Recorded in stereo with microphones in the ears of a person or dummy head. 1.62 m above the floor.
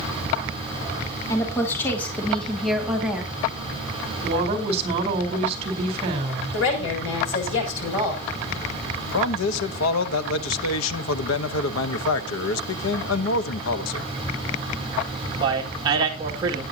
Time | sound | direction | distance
1.3 | a woman speaking | 20° left (ahead or behind) | 2 m
4.2 | a woman speaking | 40° right (ahead or behind) | 4 m
6.5 | a woman speaking | 80° left | 7 m
9.1 | a man speaking | 80° left | 1.0 m
15.4 | a man speaking | 30° right (ahead or behind) | 2 m